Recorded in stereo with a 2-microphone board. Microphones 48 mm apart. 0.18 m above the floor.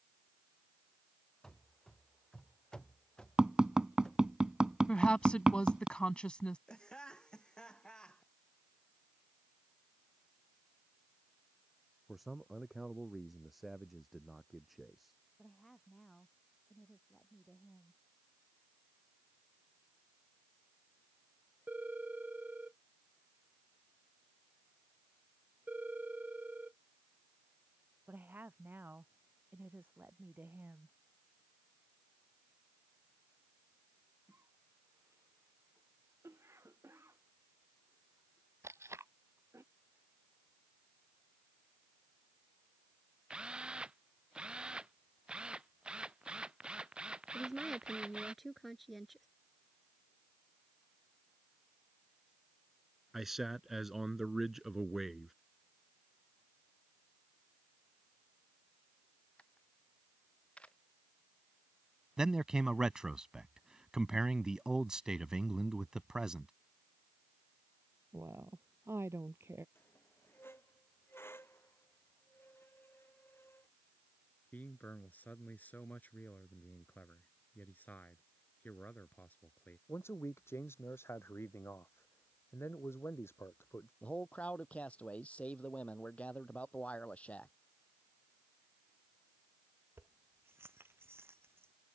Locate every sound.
1.4 s running footsteps: 15° left (ahead or behind); by 4.2 s 20° left (ahead or behind)
3.4 s tapping: 20° right (ahead or behind)
4.9 s a woman speaking: 25° left (ahead or behind)
6.7 s laughter: 15° left (ahead or behind)
12.1 s a man speaking: 5° right (ahead or behind)
15.4 s a woman speaking: 5° left (ahead or behind)
21.7 s a phone ringing: 40° right (ahead or behind)
28.1 s a woman speaking: 45° right (ahead or behind)
34.3 s a cough: 85° right
38.6 s tape being pulled: 80° right
43.3 s a drill: 20° right (ahead or behind)
47.3 s a woman speaking: centre (ahead or behind)
53.1 s a man speaking: 5° right (ahead or behind)
59.4 s a camera shutter: 25° left (ahead or behind)
62.2 s a man speaking: 15° right (ahead or behind)
68.1 s a woman speaking: 75° right (ahead or behind)
69.8 s a squeak: 55° left (ahead or behind)
74.5 s a man speaking: 40° left (ahead or behind)
79.9 s a man speaking: 65° left (ahead or behind)
84.0 s a man speaking: 30° left (ahead or behind)
90.0 s keys jangling: 60° right (ahead or behind)